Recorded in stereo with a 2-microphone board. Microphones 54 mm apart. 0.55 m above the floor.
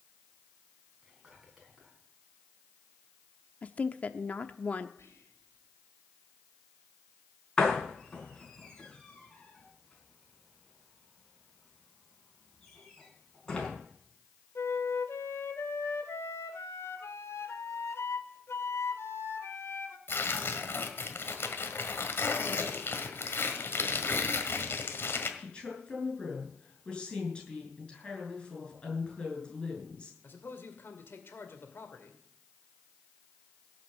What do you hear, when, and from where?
1.0 s whispering: 10° right (ahead or behind), 6 m
3.6 s a woman speaking: 30° left (ahead or behind), 0.8 m
5.0 s whispering: 70° left (ahead or behind), 2.5 m
7.6 s a door slam: 15° left (ahead or behind), 4.5 m
14.6 s a flute: 65° left (ahead or behind), 1.3 m
20.1 s tearing paper: 50° left (ahead or behind), 1.8 m
25.4 s a woman speaking: 20° left (ahead or behind), 6.5 m
30.2 s a man speaking: 50° left (ahead or behind), 2.5 m